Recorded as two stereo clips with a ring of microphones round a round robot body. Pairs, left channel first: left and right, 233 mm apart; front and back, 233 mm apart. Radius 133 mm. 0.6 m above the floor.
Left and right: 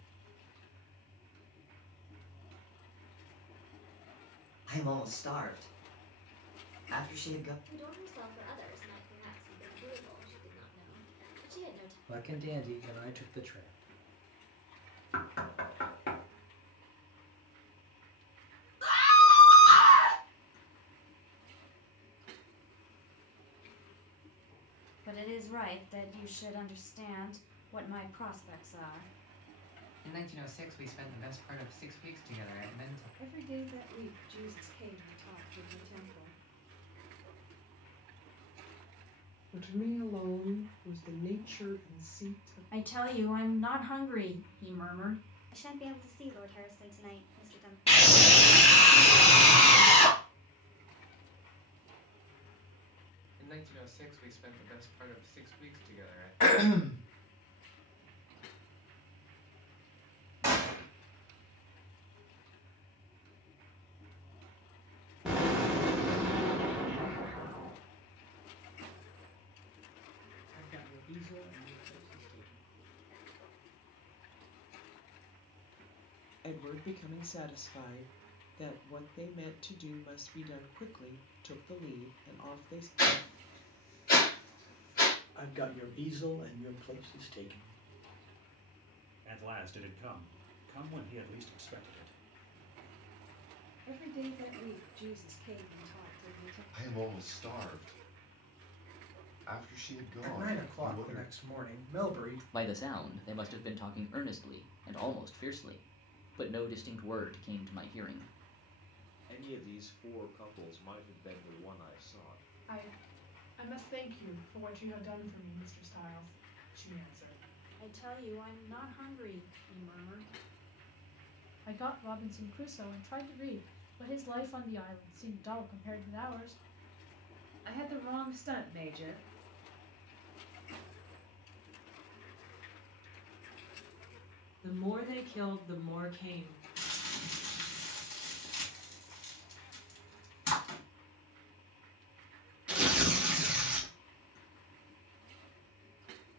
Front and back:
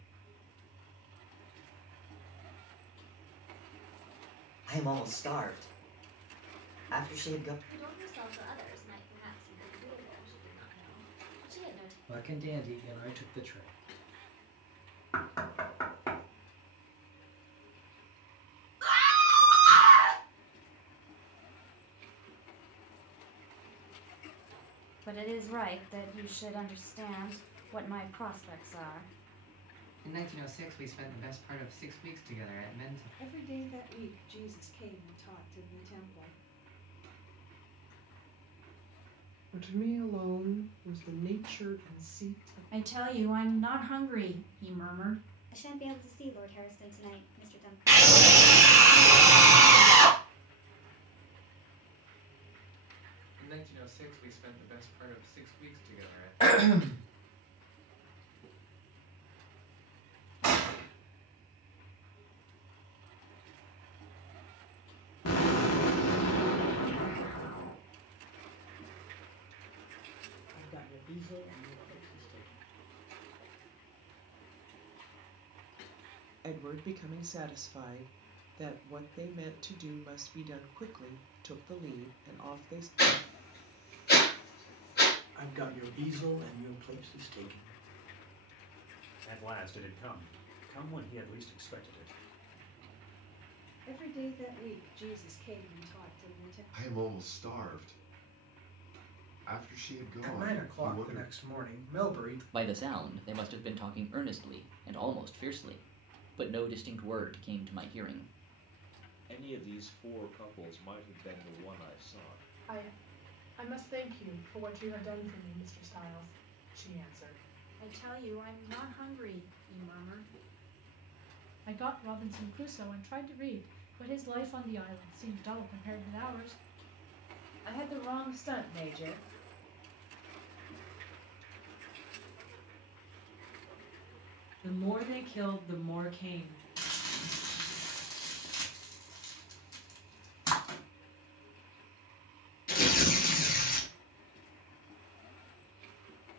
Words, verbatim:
I am almost starved. After she had gone. Condone herself or others might perhaps have been doable, she did not know. But she had no time. Buck and Dandy, Gunnar took the tray. But it is right that you should understand what my prospects are. In nineteen oh six, we spent the best part of six weeks together at Mentor. Every day that week, Jesus came and taught in the temple. But to me alone was the nature and seat of... I tell you, I'm not hungry, he murmured. I shan't be able to see Lord Harrowstone tonight, Mister Dunbar. In nineteen oh six, we spent the best part of six weeks together at... I've got your diesel and your places taken. Edward, becoming satisfied that what they meant to do must be done quickly, took the lead, and off they started. I've got your easel and your place is taken. At last it had come. Come when he had least expected it. Every day that week, Jesus came and taught in the temple. I am almost starved. After she had gone, at nine o'clock the next morning, Melbury... By the sound, they must have been talking earnestly and almost fiercely, but no distinct word came to my hearing. Any of these four couples might have been the one I sought. I, I must thank you for what you have done for me, Mister Styles, she answered. I tell you, I'm not hungry, he murmured. I got Robinson Crusoe and tried to read, but his life on the island seemed dull compared with ours. I had the wrong stunt, Major. The more they killed, the more came.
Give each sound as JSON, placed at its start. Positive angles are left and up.
{"t": 4.7, "sound": "a man speaking", "azimuth_deg": 75, "distance_m": 1.3}
{"t": 7.6, "sound": "a woman speaking", "azimuth_deg": -155, "distance_m": 1.9}
{"t": 12.1, "sound": "a man speaking", "azimuth_deg": -130, "distance_m": 1.1}
{"t": 15.1, "sound": "knocking", "azimuth_deg": 70, "distance_m": 1.1}
{"t": 18.8, "sound": "a scream", "azimuth_deg": 150, "distance_m": 2.0}
{"t": 25.1, "sound": "a woman speaking", "azimuth_deg": 75, "distance_m": 0.7}
{"t": 30.0, "sound": "a man speaking", "azimuth_deg": 180, "distance_m": 2.0}
{"t": 33.2, "sound": "a woman speaking", "azimuth_deg": -40, "distance_m": 0.7}
{"t": 39.5, "sound": "a woman speaking", "azimuth_deg": 170, "distance_m": 1.8}
{"t": 42.7, "sound": "a woman speaking", "azimuth_deg": 165, "distance_m": 1.1}
{"t": 45.5, "sound": "a woman speaking", "azimuth_deg": 5, "distance_m": 0.7}
{"t": 47.9, "sound": "a scream", "azimuth_deg": 115, "distance_m": 1.2}
{"t": 53.4, "sound": "a man speaking", "azimuth_deg": 180, "distance_m": 1.6}
{"t": 56.4, "sound": "throat clearing", "azimuth_deg": 65, "distance_m": 1.2}
{"t": 60.4, "sound": "a gunshot", "azimuth_deg": -165, "distance_m": 1.4}
{"t": 65.2, "sound": "an explosion", "azimuth_deg": -5, "distance_m": 0.8}
{"t": 70.5, "sound": "a man speaking", "azimuth_deg": 55, "distance_m": 1.1}
{"t": 76.4, "sound": "a woman speaking", "azimuth_deg": 125, "distance_m": 0.6}
{"t": 83.0, "sound": "a whoosh", "azimuth_deg": 40, "distance_m": 1.0}
{"t": 85.3, "sound": "a man speaking", "azimuth_deg": 155, "distance_m": 1.4}
{"t": 89.2, "sound": "a man speaking", "azimuth_deg": -55, "distance_m": 0.7}
{"t": 93.9, "sound": "a woman speaking", "azimuth_deg": -95, "distance_m": 0.7}
{"t": 96.7, "sound": "a man speaking", "azimuth_deg": -175, "distance_m": 1.8}
{"t": 100.2, "sound": "a man speaking", "azimuth_deg": -165, "distance_m": 1.3}
{"t": 102.5, "sound": "a man speaking", "azimuth_deg": 145, "distance_m": 0.6}
{"t": 109.3, "sound": "a man speaking", "azimuth_deg": 35, "distance_m": 0.6}
{"t": 112.7, "sound": "a woman speaking", "azimuth_deg": 110, "distance_m": 1.3}
{"t": 117.8, "sound": "a woman speaking", "azimuth_deg": 170, "distance_m": 1.7}
{"t": 121.7, "sound": "a woman speaking", "azimuth_deg": 160, "distance_m": 0.8}
{"t": 127.7, "sound": "a woman speaking", "azimuth_deg": -65, "distance_m": 0.8}
{"t": 134.6, "sound": "a woman speaking", "azimuth_deg": 25, "distance_m": 1.5}
{"t": 136.8, "sound": "crumpling", "azimuth_deg": 65, "distance_m": 1.5}
{"t": 142.7, "sound": "tearing paper", "azimuth_deg": -10, "distance_m": 0.5}